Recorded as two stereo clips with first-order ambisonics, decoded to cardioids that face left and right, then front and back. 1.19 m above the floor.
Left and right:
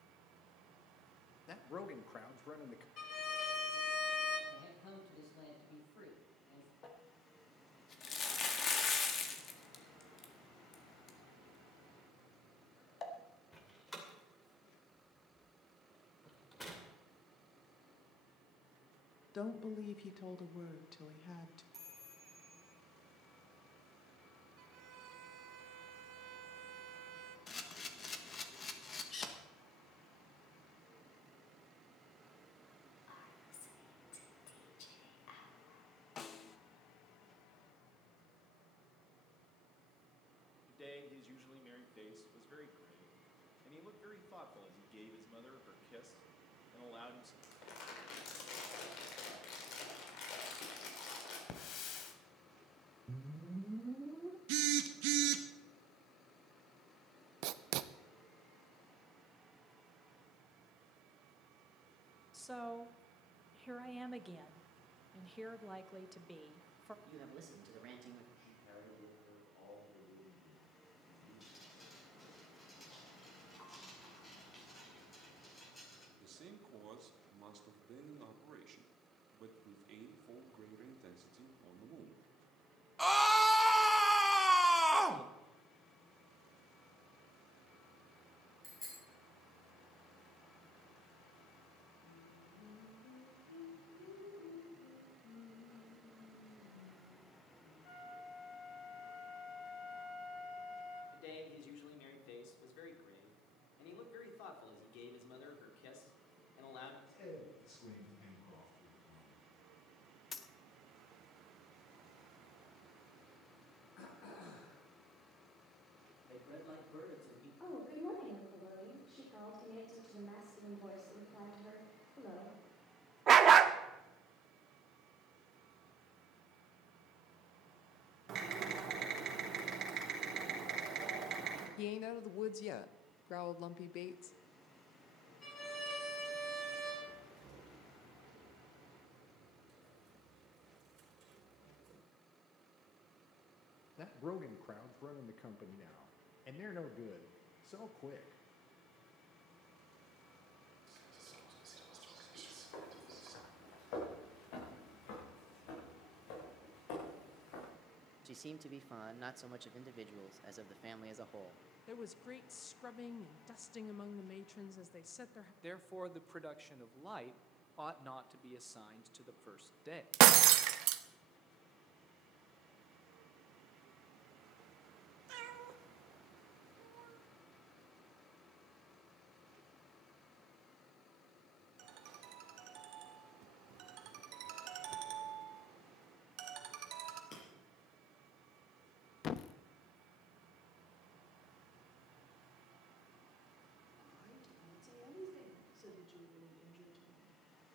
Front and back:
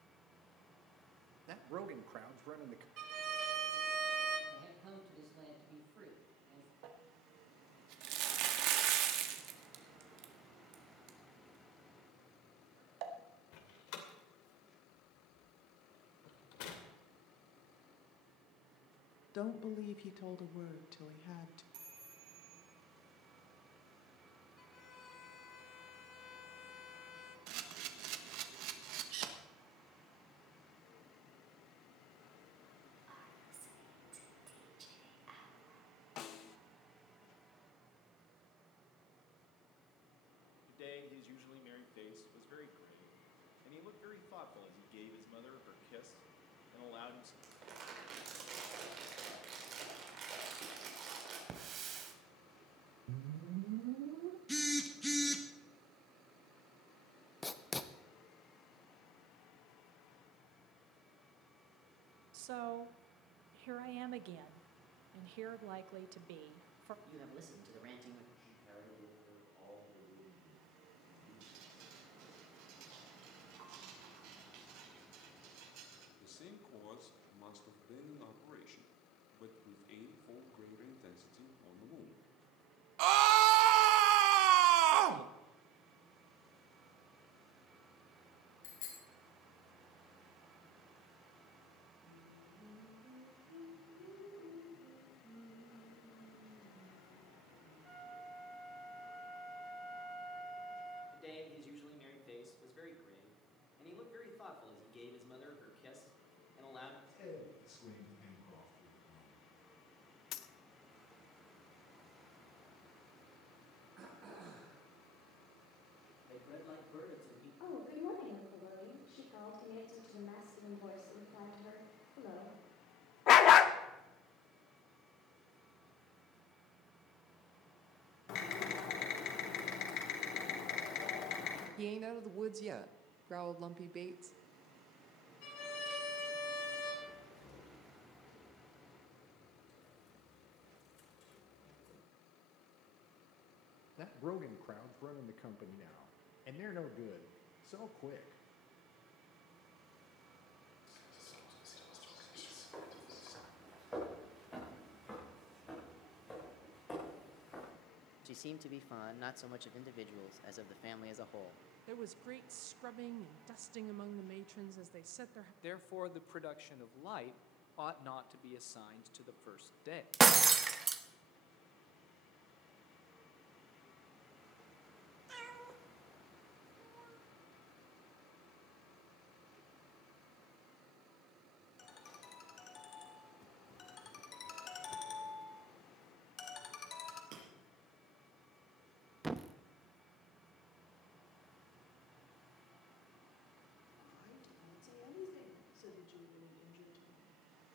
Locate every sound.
1.5 s a man speaking: 150° left, 1.4 m
3.0 s a violin: 140° left, 4.5 m
4.5 s a man speaking: 130° left, 8 m
6.8 s crumpling: 150° left, 1.8 m
13.5 s a door slam: 5° left, 3 m
19.3 s a woman speaking: 30° left, 1.4 m
21.7 s a chime: 175° left, 6.5 m
24.6 s a violin: 60° right, 1.7 m
27.5 s a camera shutter: 155° left, 1.6 m
33.1 s whispering: 115° left, 5 m
36.2 s a snare drum: 35° left, 0.8 m
40.7 s a man speaking: 10° left, 1.9 m
47.4 s crumpling: 130° left, 4 m
51.5 s a hiss: 130° left, 2 m
53.1 s a whoosh: 175° right, 0.7 m
54.5 s a phone buzzing: 90° right, 1.3 m
57.4 s writing: 80° right, 0.7 m
62.3 s a woman speaking: straight behind, 0.9 m
67.0 s a man speaking: 135° right, 2 m
68.4 s a man speaking: 90° left, 6 m
71.4 s dripping: 165° left, 5 m
76.2 s a man speaking: 35° right, 2.5 m
83.0 s a scream: straight behind, 1.2 m
88.6 s a bicycle bell: 15° left, 6 m
92.0 s singing: 105° left, 8.5 m
97.8 s a flute: 80° left, 4 m
101.1 s a man speaking: 75° left, 3 m
107.1 s a man speaking: 50° left, 8 m
110.3 s a dropped coin: 25° left, 0.9 m
114.0 s throat clearing: 120° left, 9 m
116.2 s a man speaking: 45° left, 10 m
117.6 s a woman speaking: 15° left, 3 m
123.3 s a dog barking: 35° right, 0.9 m
128.3 s typing on a keyboard: 35° right, 4 m
131.8 s a woman speaking: 120° left, 0.8 m
135.4 s a violin: 20° left, 9.5 m
137.0 s a cupboard door: 40° right, 4 m
144.0 s a man speaking: 30° left, 0.9 m
150.9 s whispering: 30° right, 6 m
152.3 s footsteps: 95° left, 9 m; by 157.7 s 70° left, 6 m
158.2 s a man speaking: 15° right, 0.5 m
161.9 s a woman speaking: 160° left, 0.7 m
165.6 s a man speaking: straight ahead, 0.7 m
170.1 s breaking glass: 110° right, 1.0 m
175.3 s a cat meowing: 105° right, 1.1 m
181.8 s a ringtone: 55° right, 1.7 m
187.3 s breaking glass: 145° left, 6 m
189.2 s a thud: 105° left, 0.5 m
194.0 s a woman speaking: 10° left, 3.5 m